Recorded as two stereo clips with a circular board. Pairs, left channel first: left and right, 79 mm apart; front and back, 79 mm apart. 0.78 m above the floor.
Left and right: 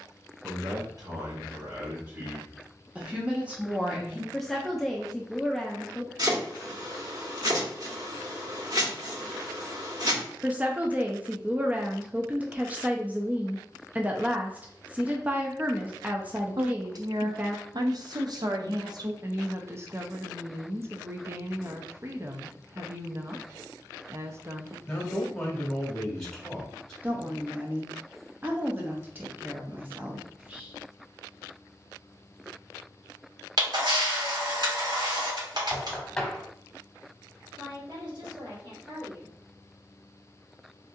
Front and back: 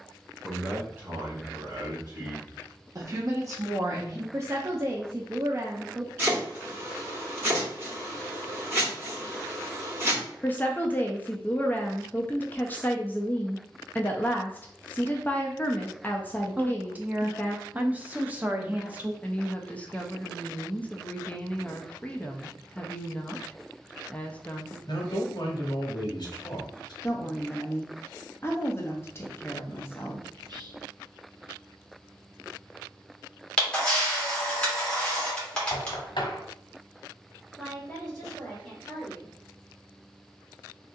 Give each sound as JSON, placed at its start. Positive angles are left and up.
{"t": 0.4, "sound": "a man speaking", "azimuth_deg": -110, "distance_m": 0.8}
{"t": 3.0, "sound": "a woman speaking", "azimuth_deg": -160, "distance_m": 1.2}
{"t": 4.3, "sound": "a woman speaking", "azimuth_deg": 180, "distance_m": 0.6}
{"t": 6.2, "sound": "chopping", "azimuth_deg": -120, "distance_m": 2.5}
{"t": 10.4, "sound": "a woman speaking", "azimuth_deg": -40, "distance_m": 0.5}
{"t": 16.6, "sound": "a woman speaking", "azimuth_deg": -110, "distance_m": 0.8}
{"t": 19.2, "sound": "a woman speaking", "azimuth_deg": -60, "distance_m": 0.5}
{"t": 24.9, "sound": "a man speaking", "azimuth_deg": 10, "distance_m": 1.3}
{"t": 27.0, "sound": "a woman speaking", "azimuth_deg": -40, "distance_m": 0.9}
{"t": 30.4, "sound": "whispering", "azimuth_deg": -160, "distance_m": 0.9}
{"t": 33.6, "sound": "a camera shutter", "azimuth_deg": -75, "distance_m": 1.9}
{"t": 35.7, "sound": "knocking", "azimuth_deg": 10, "distance_m": 1.4}
{"t": 37.6, "sound": "a woman speaking", "azimuth_deg": -80, "distance_m": 2.0}